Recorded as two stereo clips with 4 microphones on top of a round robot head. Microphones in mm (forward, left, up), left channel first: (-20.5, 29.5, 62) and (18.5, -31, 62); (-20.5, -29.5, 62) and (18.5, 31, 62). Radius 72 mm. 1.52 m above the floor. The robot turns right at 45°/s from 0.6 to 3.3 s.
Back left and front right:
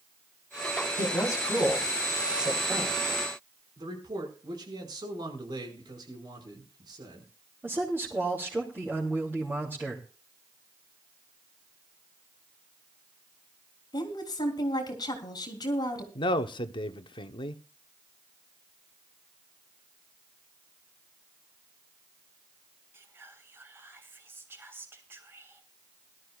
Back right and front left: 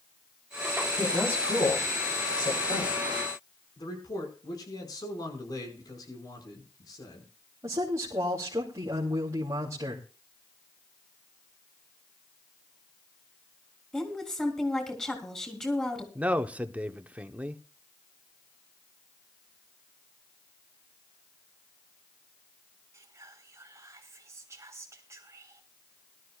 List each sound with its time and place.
1.0 s a woman speaking: 155° left, 9.5 m; by 2.9 s 115° right, 9.5 m
3.8 s a man speaking: 85° right, 5 m
7.6 s a man speaking: 5° left, 3 m
13.9 s a woman speaking: 155° left, 3.5 m
16.1 s a man speaking: 130° left, 0.9 m
22.9 s whispering: 5° left, 3 m